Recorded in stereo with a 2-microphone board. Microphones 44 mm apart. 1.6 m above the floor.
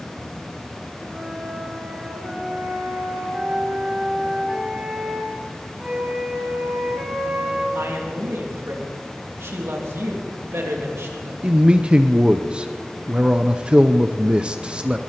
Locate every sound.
1.1 s a flute: 20° right (ahead or behind), 5 m
7.8 s a woman speaking: 75° right (ahead or behind), 3 m
11.4 s a man speaking: 20° right (ahead or behind), 0.6 m